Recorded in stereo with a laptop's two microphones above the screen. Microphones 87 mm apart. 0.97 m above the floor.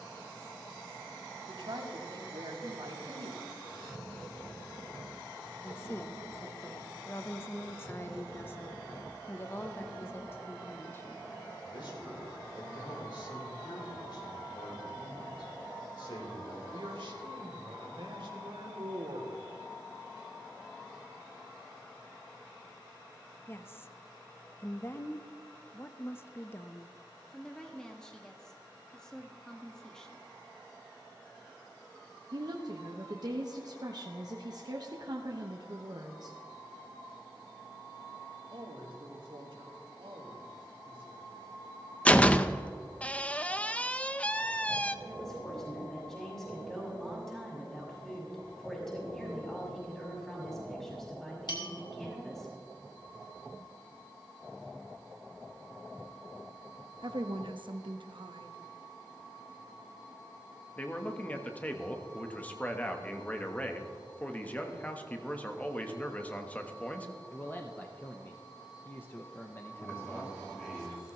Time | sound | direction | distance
1.5 | a woman speaking | 75° right (ahead or behind) | 3 m
5.6 | a woman speaking | 25° left (ahead or behind) | 0.8 m
11.6 | a man speaking | 65° left (ahead or behind) | 3.5 m
16.7 | a man speaking | 70° right (ahead or behind) | 2.5 m
23.5 | a woman speaking | 30° left (ahead or behind) | 0.8 m
27.3 | a woman speaking | 10° left (ahead or behind) | 1.4 m
32.3 | a woman speaking | 50° right (ahead or behind) | 1.0 m
38.5 | a man speaking | 75° right (ahead or behind) | 3 m
42.0 | a door slam | 15° left (ahead or behind) | 0.6 m
45.0 | a woman speaking | 5° left (ahead or behind) | 6 m
51.5 | a bell | 60° left (ahead or behind) | 2.5 m
57.0 | a woman speaking | 70° right (ahead or behind) | 1.1 m
60.8 | a man speaking | 15° left (ahead or behind) | 0.9 m
67.3 | a man speaking | 25° left (ahead or behind) | 0.7 m
69.8 | a man speaking | 5° left (ahead or behind) | 5.5 m